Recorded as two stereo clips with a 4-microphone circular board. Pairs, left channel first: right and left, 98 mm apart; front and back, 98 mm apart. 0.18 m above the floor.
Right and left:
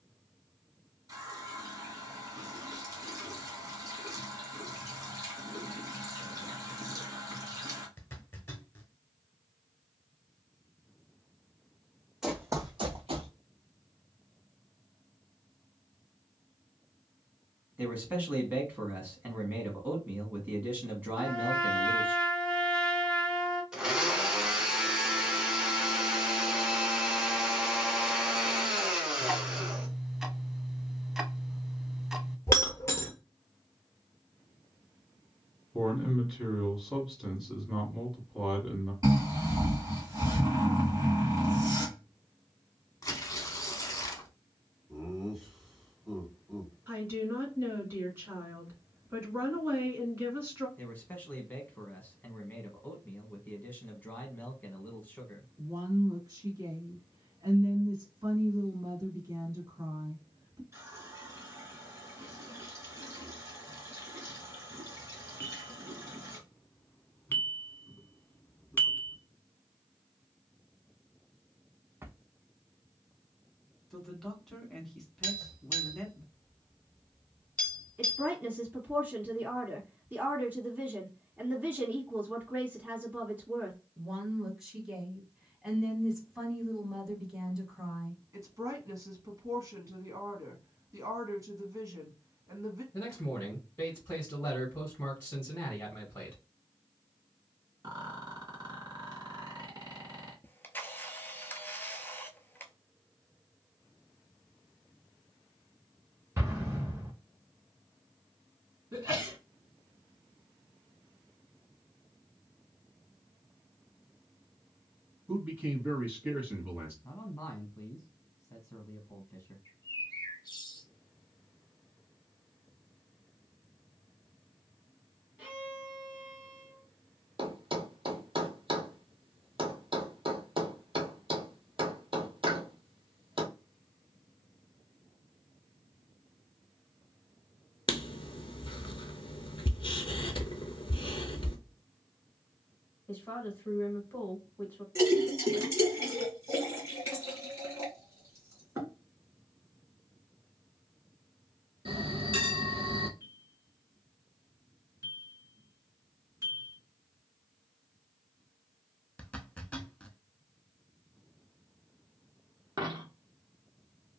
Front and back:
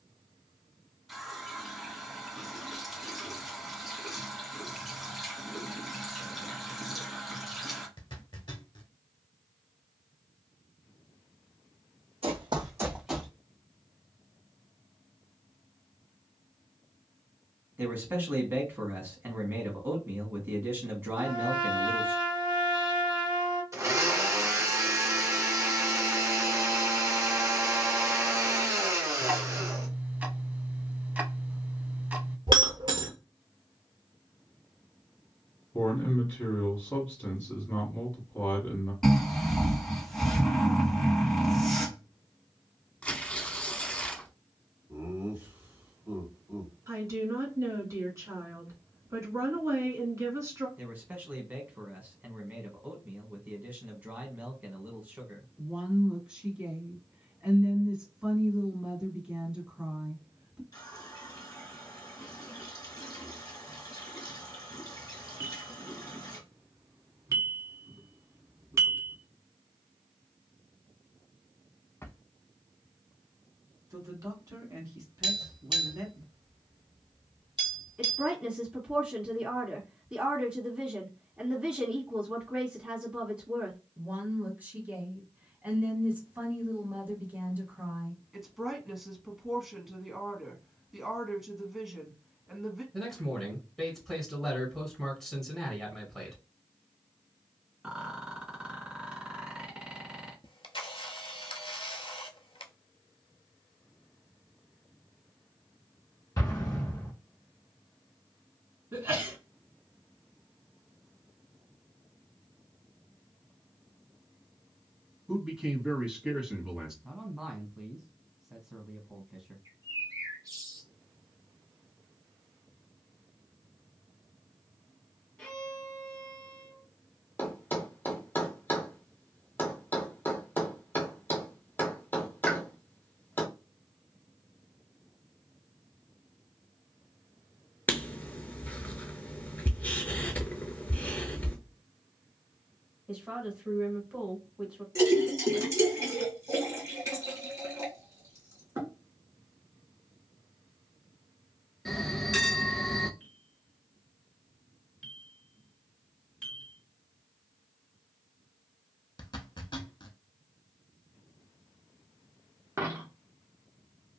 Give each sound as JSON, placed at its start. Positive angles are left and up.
{"t": 1.1, "sound": "a running tap", "azimuth_deg": 95, "distance_m": 1.1}
{"t": 8.0, "sound": "a zipper", "azimuth_deg": -30, "distance_m": 1.0}
{"t": 12.2, "sound": "running footsteps", "azimuth_deg": 175, "distance_m": 0.8}
{"t": 17.8, "sound": "a man speaking", "azimuth_deg": 140, "distance_m": 1.3}
{"t": 21.2, "sound": "a trumpet", "azimuth_deg": -165, "distance_m": 1.4}
{"t": 23.7, "sound": "a blender", "azimuth_deg": 165, "distance_m": 0.8}
{"t": 29.2, "sound": "ticking", "azimuth_deg": 165, "distance_m": 0.5}
{"t": 32.5, "sound": "breaking glass", "azimuth_deg": -150, "distance_m": 0.8}
{"t": 35.7, "sound": "a man speaking", "azimuth_deg": 10, "distance_m": 1.2}
{"t": 39.0, "sound": "snoring", "azimuth_deg": 80, "distance_m": 1.9}
{"t": 43.0, "sound": "tearing paper", "azimuth_deg": -70, "distance_m": 0.6}
{"t": 44.9, "sound": "laughter", "azimuth_deg": 180, "distance_m": 1.7}
{"t": 46.9, "sound": "a woman speaking", "azimuth_deg": 140, "distance_m": 1.7}
{"t": 50.8, "sound": "a man speaking", "azimuth_deg": -135, "distance_m": 1.1}
{"t": 55.6, "sound": "a woman speaking", "azimuth_deg": 105, "distance_m": 1.9}
{"t": 60.7, "sound": "a running tap", "azimuth_deg": 40, "distance_m": 1.4}
{"t": 65.4, "sound": "a bell", "azimuth_deg": -145, "distance_m": 0.6}
{"t": 72.0, "sound": "a drawer", "azimuth_deg": 45, "distance_m": 0.5}
{"t": 73.9, "sound": "a man speaking", "azimuth_deg": -175, "distance_m": 1.2}
{"t": 75.2, "sound": "tapping", "azimuth_deg": -160, "distance_m": 1.3}
{"t": 78.0, "sound": "a woman speaking", "azimuth_deg": 120, "distance_m": 1.7}
{"t": 84.0, "sound": "a woman speaking", "azimuth_deg": 160, "distance_m": 1.6}
{"t": 88.3, "sound": "a woman speaking", "azimuth_deg": 95, "distance_m": 1.2}
{"t": 92.9, "sound": "a man speaking", "azimuth_deg": -80, "distance_m": 1.2}
{"t": 97.8, "sound": "a rattle", "azimuth_deg": 105, "distance_m": 1.6}
{"t": 100.4, "sound": "a camera shutter", "azimuth_deg": -20, "distance_m": 0.5}
{"t": 106.4, "sound": "an explosion", "azimuth_deg": 40, "distance_m": 1.0}
{"t": 108.9, "sound": "a sneeze", "azimuth_deg": 130, "distance_m": 2.5}
{"t": 115.3, "sound": "a man speaking", "azimuth_deg": 115, "distance_m": 1.4}
{"t": 117.0, "sound": "a man speaking", "azimuth_deg": -100, "distance_m": 1.1}
{"t": 119.7, "sound": "a bird", "azimuth_deg": -135, "distance_m": 0.9}
{"t": 125.4, "sound": "a violin", "azimuth_deg": 50, "distance_m": 1.8}
{"t": 127.4, "sound": "a thud", "azimuth_deg": 70, "distance_m": 1.1}
{"t": 132.5, "sound": "a pop", "azimuth_deg": 75, "distance_m": 0.7}
{"t": 137.9, "sound": "writing", "azimuth_deg": -70, "distance_m": 0.6}
{"t": 143.1, "sound": "a woman speaking", "azimuth_deg": -120, "distance_m": 1.1}
{"t": 144.9, "sound": "a splash", "azimuth_deg": 140, "distance_m": 1.5}
{"t": 151.8, "sound": "a bell", "azimuth_deg": 85, "distance_m": 0.6}
{"t": 153.2, "sound": "a bell", "azimuth_deg": 70, "distance_m": 1.9}
{"t": 159.2, "sound": "a zipper", "azimuth_deg": -15, "distance_m": 0.5}
{"t": 162.8, "sound": "a dropped coin", "azimuth_deg": 125, "distance_m": 1.2}